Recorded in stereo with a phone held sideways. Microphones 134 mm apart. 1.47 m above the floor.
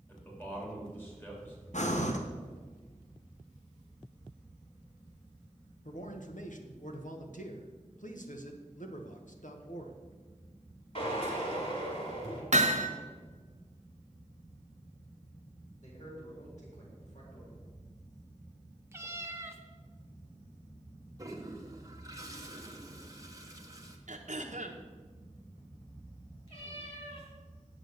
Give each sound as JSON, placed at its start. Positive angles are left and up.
{"t": 0.1, "sound": "a man speaking", "side_deg": 15, "distance_m": 3.0}
{"t": 1.7, "sound": "breathing", "side_deg": 60, "distance_m": 1.1}
{"t": 5.8, "sound": "a man speaking", "side_deg": 70, "distance_m": 1.3}
{"t": 10.9, "sound": "a drill", "side_deg": 50, "distance_m": 4.5}
{"t": 12.5, "sound": "hammering", "side_deg": -60, "distance_m": 1.2}
{"t": 15.8, "sound": "a man speaking", "side_deg": 55, "distance_m": 4.0}
{"t": 18.9, "sound": "a cat meowing", "side_deg": -20, "distance_m": 0.9}
{"t": 21.2, "sound": "a toilet flushing", "side_deg": -25, "distance_m": 1.2}
{"t": 24.1, "sound": "throat clearing", "side_deg": -65, "distance_m": 1.0}
{"t": 26.5, "sound": "a cat meowing", "side_deg": 45, "distance_m": 3.5}